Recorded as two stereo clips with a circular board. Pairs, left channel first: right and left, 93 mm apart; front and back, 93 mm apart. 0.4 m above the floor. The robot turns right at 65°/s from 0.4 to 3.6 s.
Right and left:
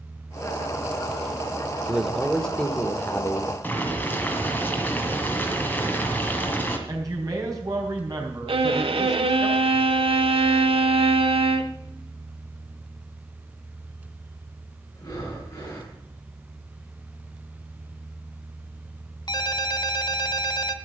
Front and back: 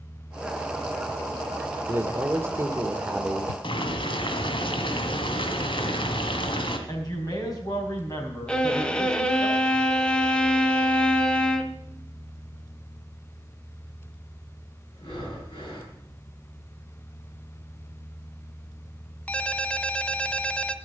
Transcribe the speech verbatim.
He was always thinking of having... And you may as well remember that it isn't...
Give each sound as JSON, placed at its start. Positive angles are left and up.
{"t": 1.9, "sound": "a man speaking", "azimuth_deg": 160, "distance_m": 1.0}
{"t": 3.6, "sound": "boiling", "azimuth_deg": -20, "distance_m": 1.8}
{"t": 6.9, "sound": "a woman speaking", "azimuth_deg": 45, "distance_m": 3.5}
{"t": 8.5, "sound": "a violin", "azimuth_deg": 80, "distance_m": 0.9}
{"t": 14.9, "sound": "breathing", "azimuth_deg": -35, "distance_m": 6.0}
{"t": 19.3, "sound": "a ringtone", "azimuth_deg": -75, "distance_m": 0.7}